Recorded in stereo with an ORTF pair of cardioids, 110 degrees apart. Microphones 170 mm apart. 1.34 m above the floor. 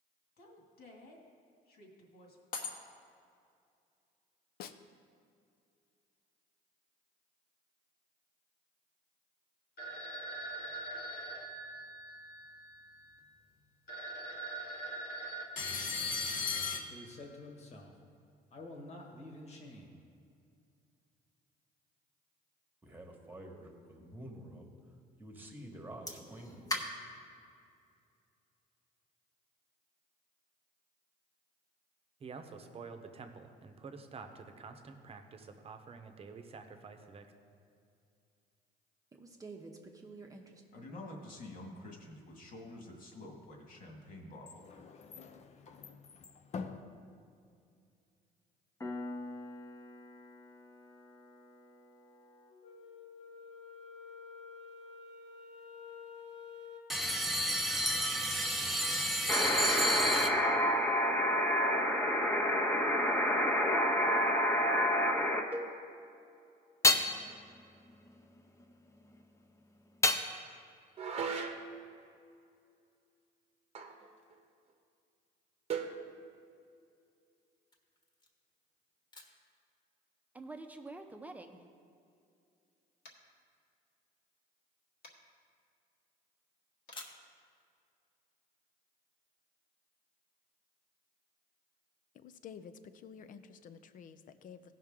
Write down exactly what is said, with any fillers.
Don't dare! Shrieked a voice from So he said to himself, I will not leave in shame. We had a fire, but the moon were out. You would see their eyes plainly. He also spoiled the temple and put a stop to the constant practice of offering a daily sacrifice of eggs. It was David's peculiar interest. I do not like to see young Christians with shoulders that slope like a champagne bottle. And what did you wear at the wedding? It was David's peculiar interest in the trees that gave the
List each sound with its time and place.
0.4 s a woman speaking: 65° left, 2.5 m
2.5 s breaking glass: 60° left, 1.4 m
4.6 s a snare drum: 65° left, 0.5 m
9.8 s a phone ringing: 65° left, 1.6 m
15.6 s a bell: 55° left, 1.1 m
16.9 s a man speaking: 45° left, 1.7 m
22.8 s a man speaking: 10° right, 1.5 m
26.1 s a pop: 20° left, 1.2 m
32.2 s a man speaking: 35° right, 0.9 m
39.1 s a woman speaking: 20° right, 0.8 m
40.7 s a man speaking: 55° left, 1.9 m
44.5 s a sliding door: 45° left, 0.6 m
48.8 s a piano: 20° left, 1.1 m
52.6 s a flute: 45° left, 1.2 m
56.9 s a bell: straight ahead, 0.7 m
59.3 s a buzzer: 10° left, 1.0 m
65.5 s a cowbell: 10° right, 0.8 m
66.8 s hammering: 15° left, 0.7 m
71.0 s dishes clattering: 40° right, 0.9 m
77.7 s a camera shutter: 25° left, 1.5 m
80.3 s a woman speaking: 10° right, 0.8 m
83.0 s tapping: 60° left, 1.7 m
86.9 s a camera shutter: 30° left, 1.2 m
92.2 s a woman speaking: 50° left, 0.6 m